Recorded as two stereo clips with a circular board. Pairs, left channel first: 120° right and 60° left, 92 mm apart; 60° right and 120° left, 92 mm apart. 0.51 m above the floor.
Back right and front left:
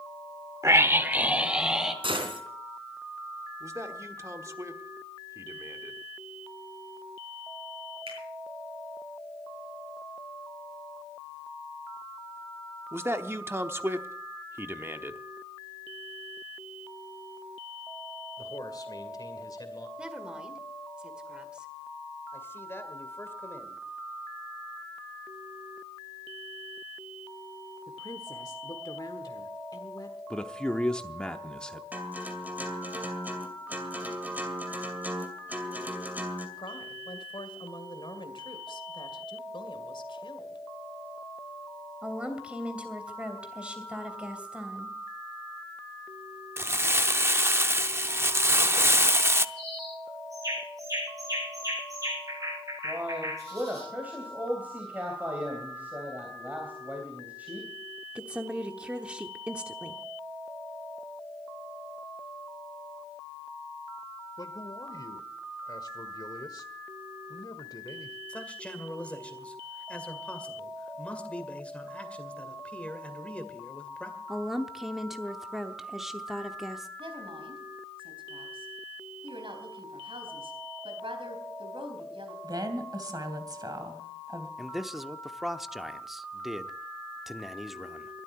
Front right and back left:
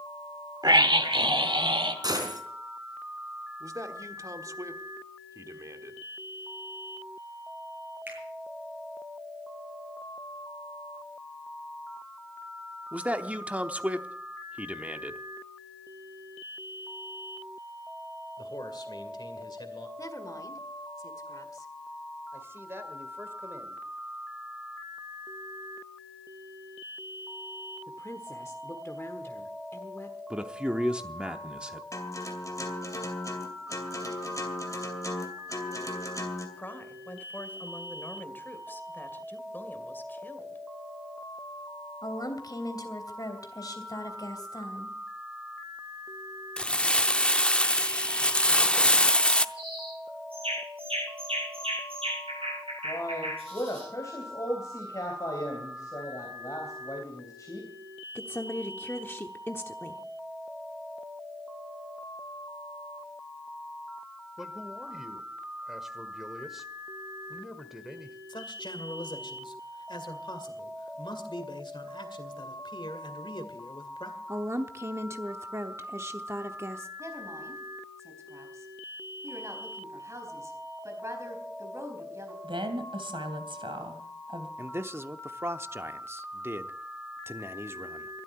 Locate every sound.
0.6 s a scream: 100° left, 1.2 m; by 1.9 s 145° left, 2.5 m
2.0 s a gunshot: 75° left, 3.5 m
3.6 s a man speaking: 95° left, 1.4 m
8.1 s a finger snap: 50° left, 7.5 m
12.9 s a man speaking: 65° left, 0.9 m
18.4 s a man speaking: 90° right, 2.5 m
20.0 s a woman speaking: 20° right, 1.8 m
22.3 s a man speaking: straight behind, 1.9 m
27.9 s a woman speaking: 110° right, 1.3 m
30.3 s a man speaking: straight behind, 0.8 m
31.9 s a guitar: 10° right, 2.5 m
36.6 s a woman speaking: 125° right, 2.0 m
42.0 s a woman speaking: 15° right, 3 m
46.6 s crumpling: 15° left, 0.6 m
49.5 s a bird: 115° left, 9.5 m
52.8 s a man speaking: 10° right, 3 m
58.1 s a woman speaking: 10° right, 0.9 m
64.4 s a man speaking: 155° right, 1.4 m
68.3 s a man speaking: 45° right, 2 m
74.3 s a woman speaking: 145° left, 0.9 m
77.0 s a woman speaking: 65° left, 4 m
82.4 s a woman speaking: 100° left, 2.5 m
84.6 s a man speaking: 145° left, 0.8 m